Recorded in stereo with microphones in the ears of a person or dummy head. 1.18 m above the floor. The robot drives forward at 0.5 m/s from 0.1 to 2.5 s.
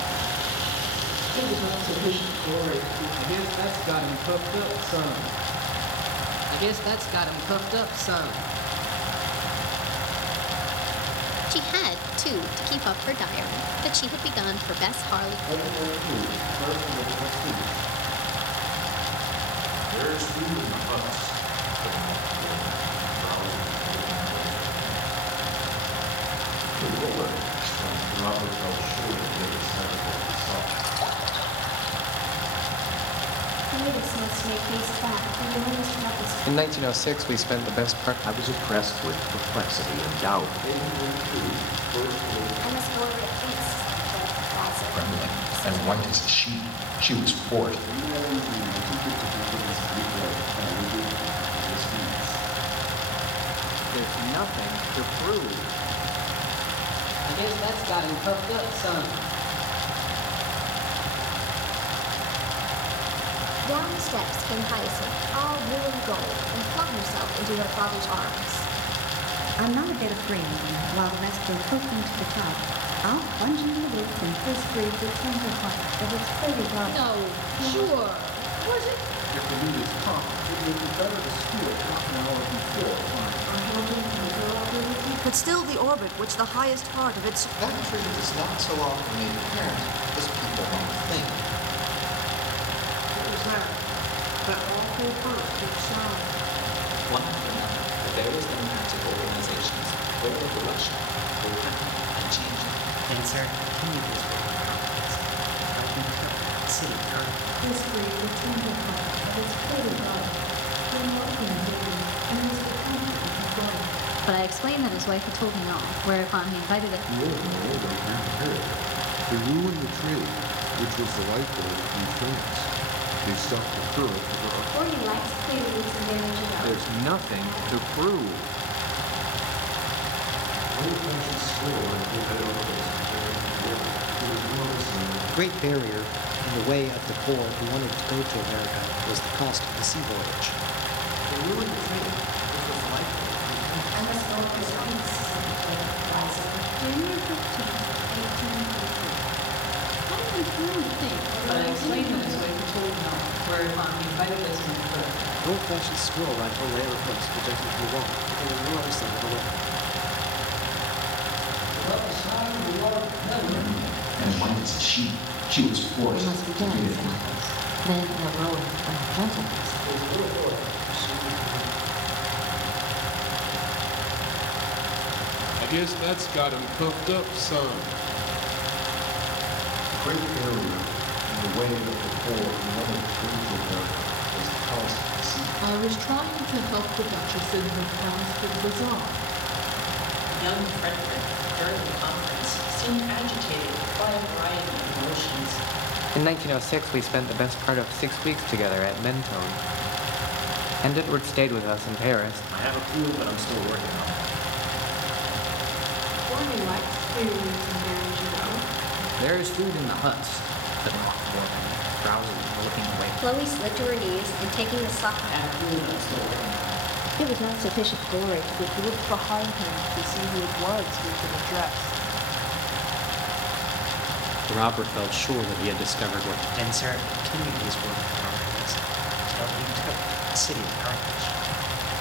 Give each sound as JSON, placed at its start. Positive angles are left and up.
{"t": 1.3, "sound": "a woman speaking", "side_deg": -40, "distance_m": 8.0}
{"t": 3.2, "sound": "a man speaking", "side_deg": -50, "distance_m": 1.1}
{"t": 6.5, "sound": "a man speaking", "side_deg": -85, "distance_m": 1.1}
{"t": 11.5, "sound": "a woman speaking", "side_deg": 55, "distance_m": 0.7}
{"t": 15.5, "sound": "a man speaking", "side_deg": -20, "distance_m": 2.5}
{"t": 19.9, "sound": "a man speaking", "side_deg": -80, "distance_m": 3.0}
{"t": 26.8, "sound": "a man speaking", "side_deg": 5, "distance_m": 6.0}
{"t": 28.1, "sound": "a man speaking", "side_deg": 30, "distance_m": 4.0}
{"t": 30.7, "sound": "a splash", "side_deg": 35, "distance_m": 3.5}
{"t": 33.7, "sound": "a woman speaking", "side_deg": -25, "distance_m": 3.0}
{"t": 36.5, "sound": "a man speaking", "side_deg": 20, "distance_m": 1.0}
{"t": 38.2, "sound": "a man speaking", "side_deg": 10, "distance_m": 1.2}
{"t": 40.6, "sound": "a man speaking", "side_deg": 55, "distance_m": 3.0}
{"t": 42.6, "sound": "a woman speaking", "side_deg": 55, "distance_m": 2.0}
{"t": 44.9, "sound": "a man speaking", "side_deg": 10, "distance_m": 2.5}
{"t": 47.9, "sound": "a man speaking", "side_deg": -10, "distance_m": 3.0}
{"t": 53.9, "sound": "a man speaking", "side_deg": 75, "distance_m": 1.0}
{"t": 57.2, "sound": "a man speaking", "side_deg": 30, "distance_m": 1.7}
{"t": 63.6, "sound": "a woman speaking", "side_deg": -25, "distance_m": 1.5}
{"t": 69.6, "sound": "a woman speaking", "side_deg": -45, "distance_m": 0.8}
{"t": 74.5, "sound": "a woman speaking", "side_deg": 5, "distance_m": 1.8}
{"t": 76.9, "sound": "a woman speaking", "side_deg": -65, "distance_m": 0.7}
{"t": 79.3, "sound": "a man speaking", "side_deg": 55, "distance_m": 2.5}
{"t": 83.5, "sound": "a woman speaking", "side_deg": -70, "distance_m": 3.0}
{"t": 85.2, "sound": "a woman speaking", "side_deg": -85, "distance_m": 0.6}
{"t": 87.6, "sound": "a man speaking", "side_deg": 45, "distance_m": 3.5}
{"t": 93.2, "sound": "a woman speaking", "side_deg": -75, "distance_m": 2.5}
{"t": 97.1, "sound": "a man speaking", "side_deg": 60, "distance_m": 3.5}
{"t": 103.1, "sound": "a man speaking", "side_deg": -60, "distance_m": 1.0}
{"t": 107.6, "sound": "a woman speaking", "side_deg": -80, "distance_m": 2.5}
{"t": 114.3, "sound": "a woman speaking", "side_deg": 90, "distance_m": 0.7}
{"t": 117.1, "sound": "a man speaking", "side_deg": -65, "distance_m": 1.1}
{"t": 119.3, "sound": "a man speaking", "side_deg": -65, "distance_m": 0.7}
{"t": 124.7, "sound": "a woman speaking", "side_deg": 70, "distance_m": 2.5}
{"t": 126.6, "sound": "a man speaking", "side_deg": -80, "distance_m": 0.6}
{"t": 130.7, "sound": "a man speaking", "side_deg": -25, "distance_m": 7.5}
{"t": 135.3, "sound": "a man speaking", "side_deg": 40, "distance_m": 0.7}
{"t": 141.3, "sound": "a man speaking", "side_deg": 75, "distance_m": 2.5}
{"t": 143.9, "sound": "a woman speaking", "side_deg": -45, "distance_m": 5.5}
{"t": 146.8, "sound": "a woman speaking", "side_deg": 30, "distance_m": 2.5}
{"t": 151.5, "sound": "a woman speaking", "side_deg": 65, "distance_m": 3.0}
{"t": 155.4, "sound": "a man speaking", "side_deg": 25, "distance_m": 1.3}
{"t": 161.6, "sound": "a man speaking", "side_deg": 85, "distance_m": 8.5}
{"t": 163.5, "sound": "a man speaking", "side_deg": 50, "distance_m": 8.5}
{"t": 166.1, "sound": "a woman speaking", "side_deg": -15, "distance_m": 1.7}
{"t": 169.8, "sound": "a man speaking", "side_deg": -75, "distance_m": 3.5}
{"t": 175.6, "sound": "a man speaking", "side_deg": 55, "distance_m": 1.4}
{"t": 179.9, "sound": "a man speaking", "side_deg": 20, "distance_m": 4.5}
{"t": 185.6, "sound": "a woman speaking", "side_deg": -55, "distance_m": 1.1}
{"t": 190.3, "sound": "a woman speaking", "side_deg": 60, "distance_m": 6.0}
{"t": 196.2, "sound": "a man speaking", "side_deg": 40, "distance_m": 0.7}
{"t": 202.5, "sound": "a man speaking", "side_deg": -60, "distance_m": 2.0}
{"t": 206.3, "sound": "a woman speaking", "side_deg": -5, "distance_m": 3.0}
{"t": 209.2, "sound": "a man speaking", "side_deg": -55, "distance_m": 0.8}
{"t": 213.2, "sound": "a woman speaking", "side_deg": 5, "distance_m": 1.9}
{"t": 215.2, "sound": "a man speaking", "side_deg": 85, "distance_m": 6.5}
{"t": 217.2, "sound": "a woman speaking", "side_deg": 30, "distance_m": 0.7}
{"t": 218.8, "sound": "a woman speaking", "side_deg": 15, "distance_m": 0.9}
{"t": 224.5, "sound": "a man speaking", "side_deg": 0, "distance_m": 0.6}
{"t": 226.5, "sound": "a man speaking", "side_deg": 0, "distance_m": 1.4}